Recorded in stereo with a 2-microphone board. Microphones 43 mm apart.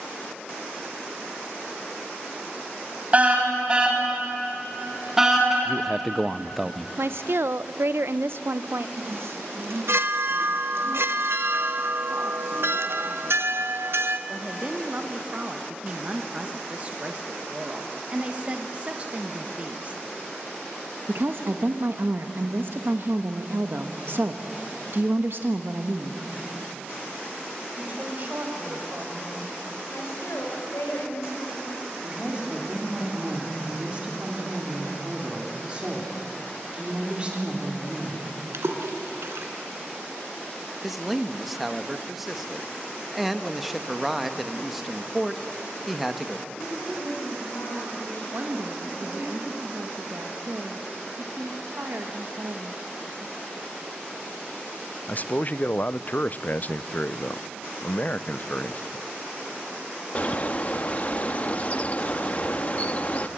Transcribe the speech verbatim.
You will have to go on without me. My skill, greater in this one point. The Hidden Lovely Frolic became nonprofit disgraceful plural, and they said such things as these. Because I bent my arm and rested my hand on my elbow, so, do you understand what I mean? His lameness, however, persisted, and when the ship arrived at an eastern port, he had to go. One day, he began to develop a bad cold. He seemed tired and cold. I suppose you get a lot of tourists passing through, though. Americans, for instance.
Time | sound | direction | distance
3.1 | a car horn | 30° right (ahead or behind) | 4 m
5.7 | a man speaking | centre (ahead or behind) | 0.5 m
7.0 | a woman speaking | 60° right (ahead or behind) | 0.8 m
9.0 | a chime | 65° right (ahead or behind) | 1.0 m
14.3 | a woman speaking | 30° right (ahead or behind) | 1.5 m
21.1 | a woman speaking | 55° right (ahead or behind) | 1.3 m
27.8 | a woman speaking | 40° right (ahead or behind) | 4.5 m
29.9 | a woman speaking | 75° left (ahead or behind) | 5.5 m
32.0 | a woman speaking | 25° right (ahead or behind) | 3.5 m
38.5 | a splash | 70° right (ahead or behind) | 3 m
40.8 | a man speaking | 5° right (ahead or behind) | 1.2 m
46.5 | a woman speaking | 65° left (ahead or behind) | 7.5 m
48.3 | a woman speaking | 50° right (ahead or behind) | 1.8 m
55.1 | a man speaking | 35° left (ahead or behind) | 0.5 m
60.1 | a bird | 35° left (ahead or behind) | 0.7 m